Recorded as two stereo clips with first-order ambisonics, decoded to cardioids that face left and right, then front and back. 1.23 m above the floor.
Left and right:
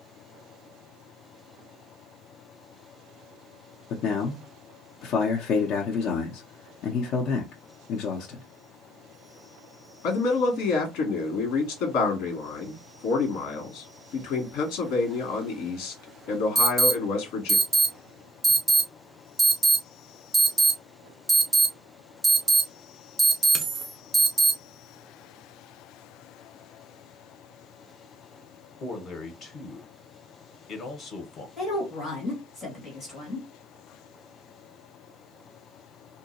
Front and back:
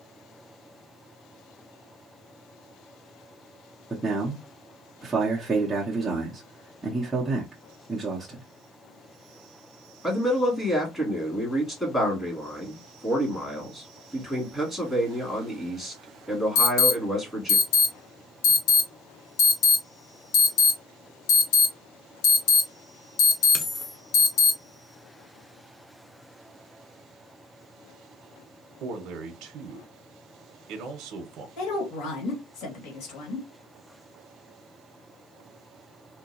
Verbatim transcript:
But now the fire faded out of his eyes, and he fell back, exhausted. By the middle of the afternoon, we reached the boundary line, forty miles, between Pennsylvania on the east and Ohio and West Virginia. Poor Larry, too. It also falls. They don't run, said the biggest one.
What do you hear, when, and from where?
3.9 s a man speaking: 105° left, 0.6 m
10.0 s a man speaking: 80° left, 1.6 m
16.6 s an alarm: 15° right, 2 m
23.5 s a dropped coin: 35° right, 0.9 m
28.8 s a man speaking: 140° left, 0.8 m
31.6 s a woman speaking: 25° left, 1.9 m